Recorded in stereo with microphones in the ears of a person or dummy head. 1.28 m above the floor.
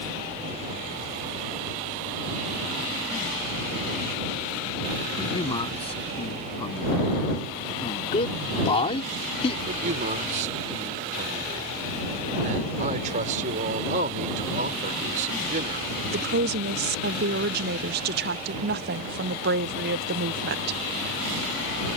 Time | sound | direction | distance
5.2 | a man speaking | 30° left (ahead or behind) | ?
8.1 | a man speaking | 30° left (ahead or behind) | ?
9.7 | a man speaking | 45° right (ahead or behind) | ?
16.1 | a woman speaking | 45° right (ahead or behind) | ?